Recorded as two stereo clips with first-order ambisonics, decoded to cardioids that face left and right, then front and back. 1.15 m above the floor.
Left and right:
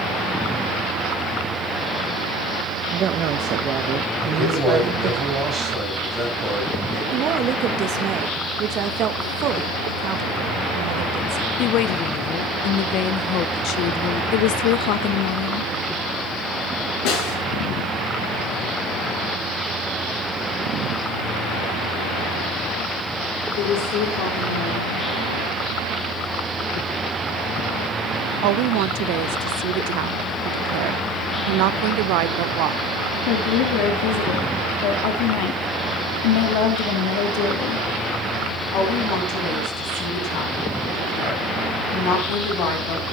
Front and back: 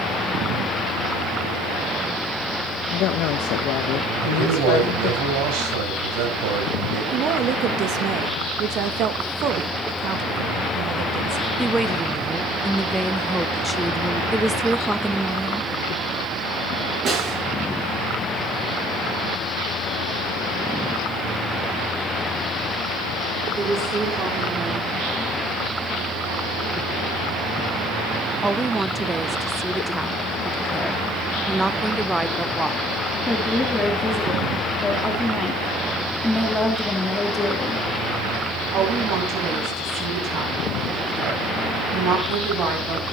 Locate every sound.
2.9 s a woman speaking: 35° right, 1.0 m
4.2 s a man speaking: 160° right, 8.5 m
7.1 s a woman speaking: 135° right, 1.9 m
11.6 s a woman speaking: 95° left, 0.7 m
14.3 s a woman speaking: 95° left, 0.8 m
17.1 s a snare drum: 120° left, 7 m
23.6 s a woman speaking: 110° left, 4 m
28.4 s a woman speaking: 95° right, 0.7 m
33.3 s a woman speaking: 85° left, 3 m
38.7 s a woman speaking: 125° left, 7.5 m